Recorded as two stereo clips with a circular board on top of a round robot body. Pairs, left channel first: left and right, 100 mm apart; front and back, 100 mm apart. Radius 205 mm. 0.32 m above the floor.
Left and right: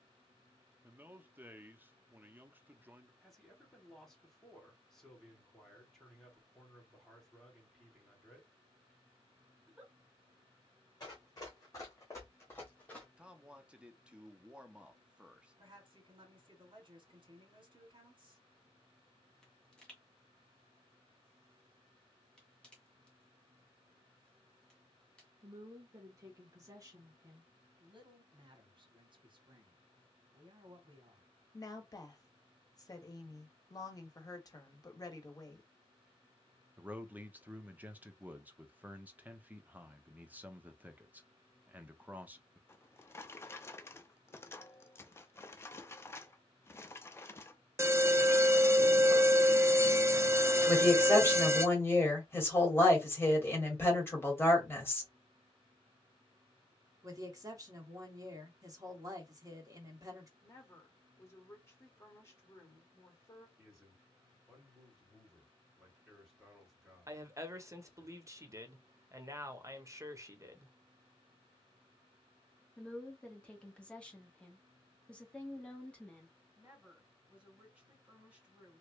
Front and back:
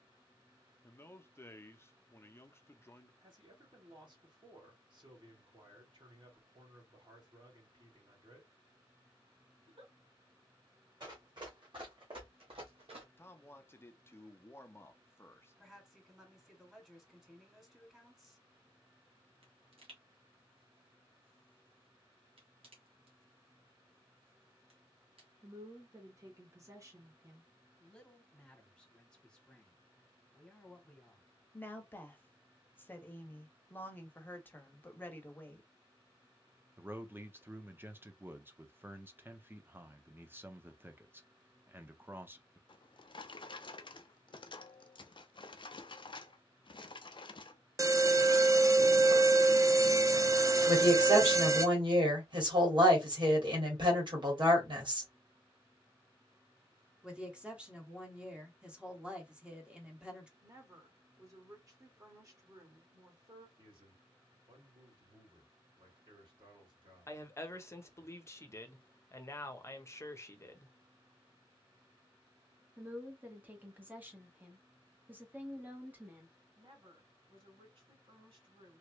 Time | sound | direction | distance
0.8 | a man speaking | 40° right | 0.9 m
3.2 | a man speaking | 175° left | 2.5 m
9.6 | a giggle | 165° right | 2.5 m
11.0 | running footsteps | 135° left | 2 m
13.2 | a man speaking | 25° right | 1.0 m
15.6 | a woman speaking | 95° right | 2.5 m
19.4 | a pop | 170° left | 1.7 m
25.4 | a woman speaking | 135° right | 1.5 m
27.8 | a man speaking | 80° right | 1.6 m
31.5 | a woman speaking | 60° left | 1.2 m
36.8 | a man speaking | 140° right | 0.9 m
42.7 | a drawer | 25° left | 0.6 m
47.8 | an alarm | 140° right | 0.7 m
50.7 | a woman speaking | 150° left | 2.5 m
57.0 | a woman speaking | 105° right | 1.8 m
60.4 | a woman speaking | 140° left | 2 m
63.6 | a man speaking | straight behind | 2.5 m
67.1 | a woman speaking | 50° right | 1.1 m
72.8 | a woman speaking | 145° left | 1.5 m
76.6 | a woman speaking | 165° right | 3 m